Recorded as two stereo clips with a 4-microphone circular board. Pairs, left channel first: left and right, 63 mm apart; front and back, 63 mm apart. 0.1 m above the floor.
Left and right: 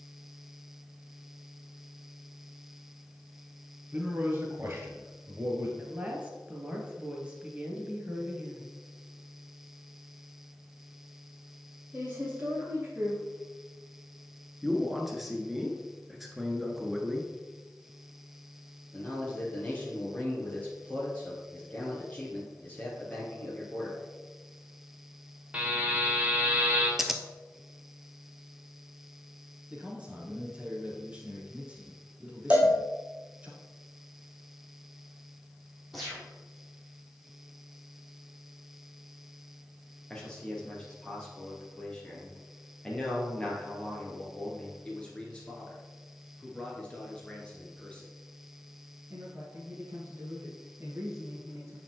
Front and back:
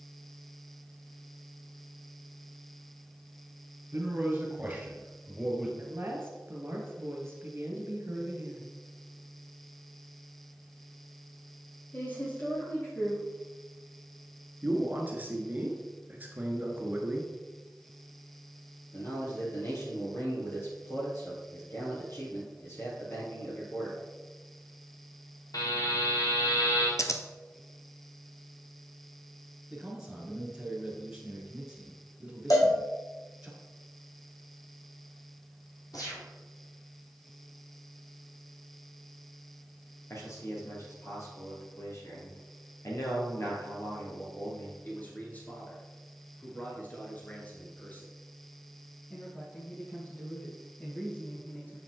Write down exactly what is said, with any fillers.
Then arose a question of what was. At last the lark's voice began to be heard again. It is historically true. You want to see me? Exclaimed Uncle Wiggily. The knowledge that the nation will ring with its plaudits of his gallant achievement is half the backing of your quarterback. The Commissar, the Military Revolutionary Committee, Little Dictionary. I shall see as much as possible of the glacier, and I know not how long it will hold me. It was Rita's father who brought his daughter's ransom in person. In reflecting, he becomes deluded. In reasoning, he makes mistakes.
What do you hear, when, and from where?
3.9 s a man speaking: 145° right, 1.6 m; by 5.7 s 110° right, 1.8 m
5.8 s a woman speaking: 155° right, 1.5 m
11.9 s a woman speaking: 45° right, 1.9 m
14.6 s a man speaking: 175° right, 1.2 m
18.9 s a man speaking: 30° left, 2.5 m
25.5 s a buzzer: 20° right, 2 m
27.0 s scissors: 5° right, 0.7 m
29.7 s a man speaking: 125° right, 1.8 m
32.5 s a cowbell: 25° right, 1.9 m
35.9 s a gunshot: straight ahead, 1.8 m
40.1 s a man speaking: 15° left, 2.5 m
44.9 s a man speaking: 30° left, 1.3 m
49.1 s a man speaking: 55° right, 1.9 m